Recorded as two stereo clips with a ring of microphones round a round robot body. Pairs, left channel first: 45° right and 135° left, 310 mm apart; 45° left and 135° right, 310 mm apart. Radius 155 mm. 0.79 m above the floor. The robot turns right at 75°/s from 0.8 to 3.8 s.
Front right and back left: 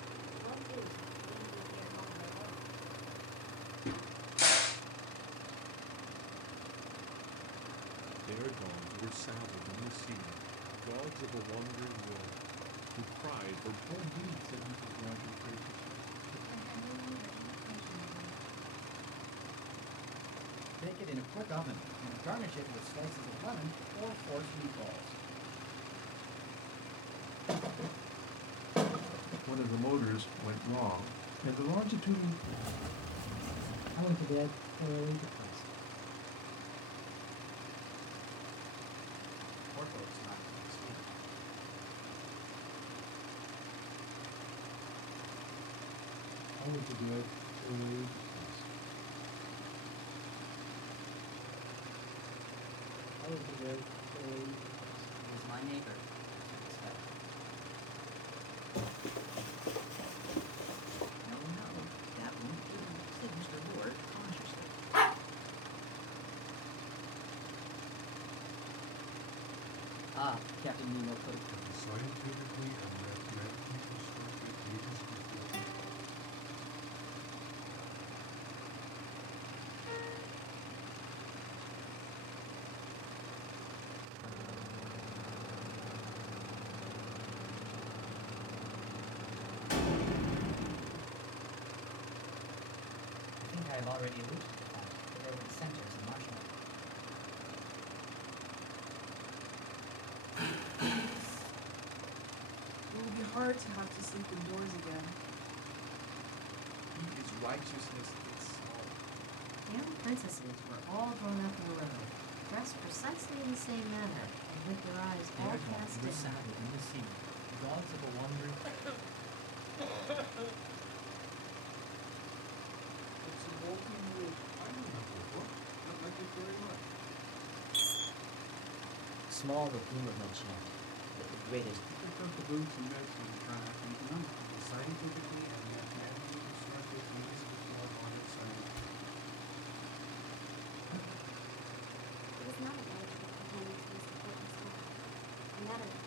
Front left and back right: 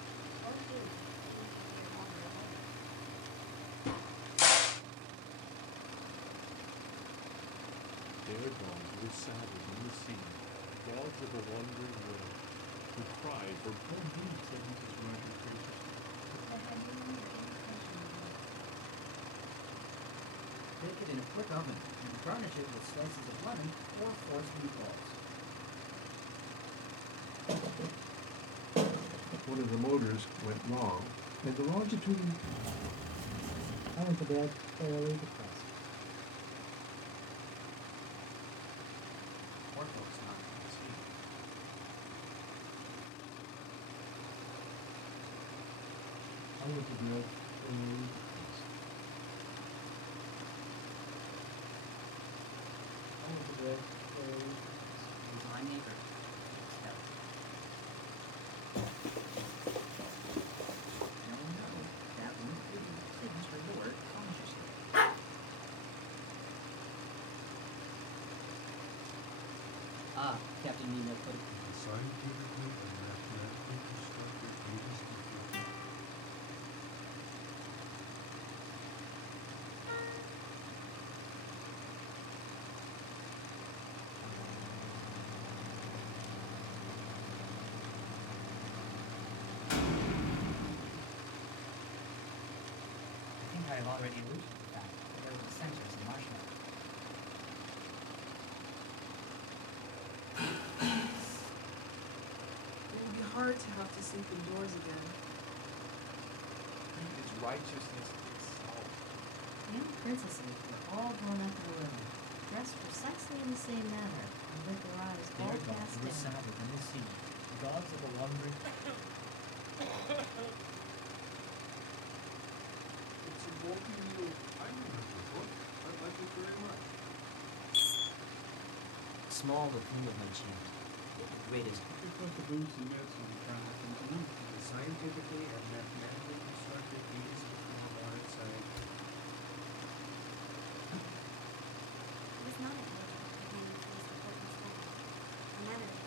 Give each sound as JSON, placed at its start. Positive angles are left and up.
{"t": 0.3, "sound": "a woman speaking", "azimuth_deg": 180, "distance_m": 1.2}
{"t": 3.9, "sound": "a crack", "azimuth_deg": 15, "distance_m": 0.7}
{"t": 8.3, "sound": "a man speaking", "azimuth_deg": 100, "distance_m": 0.5}
{"t": 13.9, "sound": "a man speaking", "azimuth_deg": 60, "distance_m": 1.4}
{"t": 16.5, "sound": "a woman speaking", "azimuth_deg": -15, "distance_m": 1.7}
{"t": 20.8, "sound": "a man speaking", "azimuth_deg": 50, "distance_m": 1.3}
{"t": 27.5, "sound": "a thud", "azimuth_deg": -145, "distance_m": 0.5}
{"t": 29.5, "sound": "a man speaking", "azimuth_deg": -20, "distance_m": 0.6}
{"t": 32.4, "sound": "a bird", "azimuth_deg": -125, "distance_m": 0.9}
{"t": 34.0, "sound": "a man speaking", "azimuth_deg": -55, "distance_m": 0.5}
{"t": 39.8, "sound": "a man speaking", "azimuth_deg": 35, "distance_m": 1.8}
{"t": 46.6, "sound": "a man speaking", "azimuth_deg": 25, "distance_m": 2.0}
{"t": 53.2, "sound": "a man speaking", "azimuth_deg": 30, "distance_m": 1.5}
{"t": 55.2, "sound": "a man speaking", "azimuth_deg": -130, "distance_m": 1.3}
{"t": 58.8, "sound": "running footsteps", "azimuth_deg": 0, "distance_m": 1.2}
{"t": 61.2, "sound": "a man speaking", "azimuth_deg": -85, "distance_m": 0.8}
{"t": 64.9, "sound": "a dog barking", "azimuth_deg": -10, "distance_m": 1.1}
{"t": 70.1, "sound": "a man speaking", "azimuth_deg": -100, "distance_m": 0.7}
{"t": 71.5, "sound": "a man speaking", "azimuth_deg": -20, "distance_m": 1.4}
{"t": 75.5, "sound": "a guitar", "azimuth_deg": 30, "distance_m": 1.7}
{"t": 79.9, "sound": "a piano", "azimuth_deg": 15, "distance_m": 1.9}
{"t": 84.2, "sound": "a microwave", "azimuth_deg": 35, "distance_m": 1.0}
{"t": 89.7, "sound": "an explosion", "azimuth_deg": 20, "distance_m": 1.3}
{"t": 93.4, "sound": "a man speaking", "azimuth_deg": 30, "distance_m": 1.9}
{"t": 100.3, "sound": "throat clearing", "azimuth_deg": 35, "distance_m": 1.9}
{"t": 102.9, "sound": "a woman speaking", "azimuth_deg": 0, "distance_m": 1.6}
{"t": 107.0, "sound": "a man speaking", "azimuth_deg": 130, "distance_m": 0.8}
{"t": 109.7, "sound": "a woman speaking", "azimuth_deg": 160, "distance_m": 0.9}
{"t": 115.4, "sound": "a man speaking", "azimuth_deg": 90, "distance_m": 0.8}
{"t": 118.6, "sound": "a cough", "azimuth_deg": -140, "distance_m": 0.9}
{"t": 123.2, "sound": "a woman speaking", "azimuth_deg": 30, "distance_m": 2.0}
{"t": 124.6, "sound": "a man speaking", "azimuth_deg": 10, "distance_m": 2.0}
{"t": 127.7, "sound": "a chime", "azimuth_deg": 45, "distance_m": 2.0}
{"t": 129.3, "sound": "a man speaking", "azimuth_deg": 50, "distance_m": 1.0}
{"t": 131.9, "sound": "a man speaking", "azimuth_deg": -110, "distance_m": 0.7}
{"t": 134.4, "sound": "a man speaking", "azimuth_deg": -10, "distance_m": 1.5}
{"t": 138.8, "sound": "a thud", "azimuth_deg": 0, "distance_m": 1.8}
{"t": 140.9, "sound": "a snare drum", "azimuth_deg": 5, "distance_m": 1.9}
{"t": 142.4, "sound": "a woman speaking", "azimuth_deg": -115, "distance_m": 1.1}